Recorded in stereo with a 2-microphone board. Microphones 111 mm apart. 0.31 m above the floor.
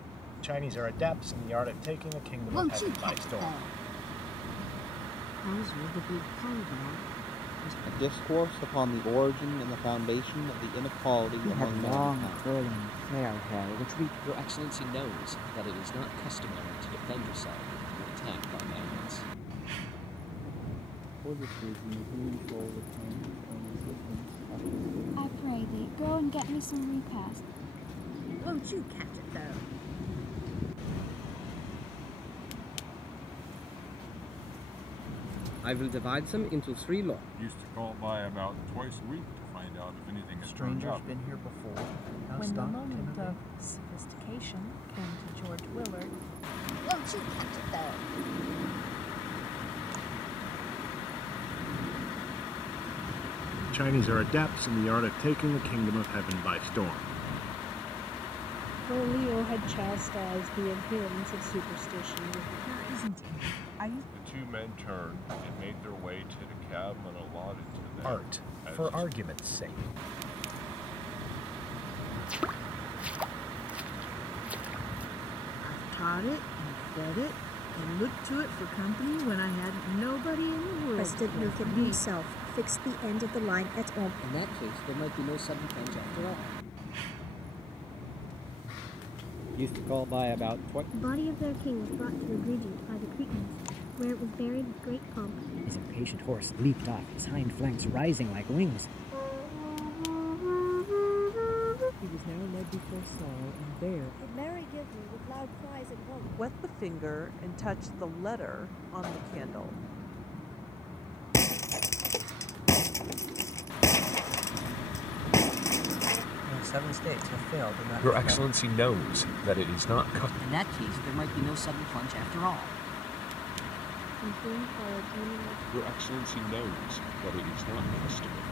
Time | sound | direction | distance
0.4 | a man speaking | 10° right (ahead or behind) | ?
2.5 | a woman speaking | 40° right (ahead or behind) | ?
5.4 | a woman speaking | 30° left (ahead or behind) | ?
7.9 | a man speaking | 45° left (ahead or behind) | ?
11.4 | a man speaking | 10° left (ahead or behind) | ?
14.2 | a man speaking | 5° left (ahead or behind) | ?
21.2 | a man speaking | 20° right (ahead or behind) | ?
25.2 | a woman speaking | 55° left (ahead or behind) | ?
28.4 | a woman speaking | 20° right (ahead or behind) | ?
35.6 | a man speaking | 10° right (ahead or behind) | ?
37.4 | a man speaking | 20° right (ahead or behind) | ?
40.4 | a man speaking | 20° right (ahead or behind) | ?
42.4 | a woman speaking | 20° left (ahead or behind) | ?
46.8 | a woman speaking | 35° left (ahead or behind) | ?
53.7 | a man speaking | 15° left (ahead or behind) | ?
58.9 | a woman speaking | 5° right (ahead or behind) | ?
62.7 | a woman speaking | 25° right (ahead or behind) | ?
64.1 | a man speaking | 15° right (ahead or behind) | ?
68.0 | a man speaking | 15° right (ahead or behind) | ?
72.2 | footsteps | 10° right (ahead or behind) | ?
75.6 | a woman speaking | 25° left (ahead or behind) | ?
81.0 | a woman speaking | 25° right (ahead or behind) | ?
84.2 | a man speaking | 55° left (ahead or behind) | ?
89.6 | a man speaking | 20° right (ahead or behind) | ?
90.9 | a woman speaking | 20° left (ahead or behind) | ?
95.7 | a man speaking | 15° right (ahead or behind) | ?
99.1 | a flute | 5° right (ahead or behind) | ?
102.0 | a woman speaking | 15° left (ahead or behind) | ?
104.2 | a woman speaking | 25° left (ahead or behind) | ?
106.4 | a woman speaking | 5° right (ahead or behind) | ?
111.3 | breaking glass | 30° left (ahead or behind) | ?
116.5 | a man speaking | 25° right (ahead or behind) | ?
118.0 | a man speaking | 15° left (ahead or behind) | ?
120.4 | a man speaking | 5° left (ahead or behind) | ?
124.2 | a woman speaking | 10° left (ahead or behind) | ?
125.7 | a man speaking | 10° left (ahead or behind) | ?